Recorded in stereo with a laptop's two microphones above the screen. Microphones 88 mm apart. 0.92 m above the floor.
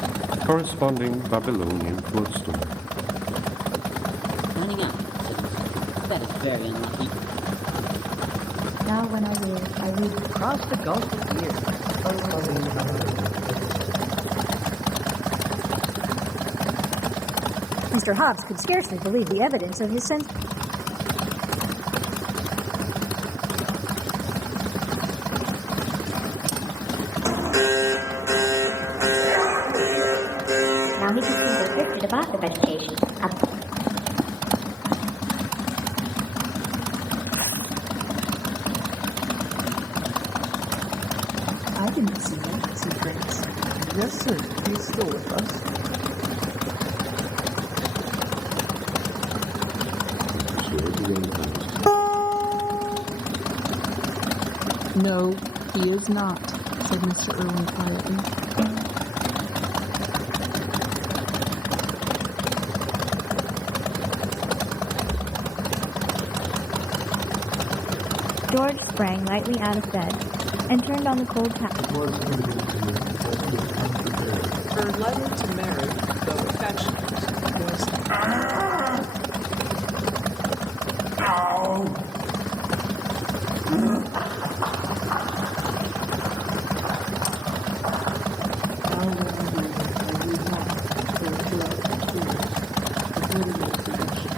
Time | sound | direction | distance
0.5 | a man speaking | 20° right (ahead or behind) | 1.1 m
4.6 | a man speaking | 80° left | 1.5 m
8.9 | a woman speaking | 50° right (ahead or behind) | 1.2 m
10.2 | a man speaking | 10° right (ahead or behind) | 1.7 m
12.0 | a man speaking | 35° left (ahead or behind) | 3.5 m
17.9 | a woman speaking | 35° right (ahead or behind) | 0.7 m
20.4 | a cupboard door | 25° right (ahead or behind) | 6 m
27.2 | an alarm | 35° right (ahead or behind) | 0.9 m
31.0 | a woman speaking | 15° left (ahead or behind) | 2.0 m
32.3 | knocking | 25° right (ahead or behind) | 1.0 m
37.3 | a dropped coin | 25° left (ahead or behind) | 0.9 m
41.8 | a woman speaking | 40° right (ahead or behind) | 1.7 m
43.7 | a man speaking | 35° right (ahead or behind) | 1.3 m
50.3 | a man speaking | 70° right (ahead or behind) | 2 m
51.9 | a guitar | 40° left (ahead or behind) | 2 m
55.0 | a woman speaking | 55° left (ahead or behind) | 0.5 m
58.6 | a snare drum | 20° right (ahead or behind) | 1.7 m
65.0 | a splash | 10° right (ahead or behind) | 8 m
68.5 | a woman speaking | 20° left (ahead or behind) | 0.6 m
71.8 | a man speaking | 60° left (ahead or behind) | 3 m
74.8 | a woman speaking | centre (ahead or behind) | 2.5 m
78.1 | a shout | 30° right (ahead or behind) | 2.5 m
84.1 | running footsteps | 25° right (ahead or behind) | 4 m
88.9 | a woman speaking | 70° right (ahead or behind) | 2 m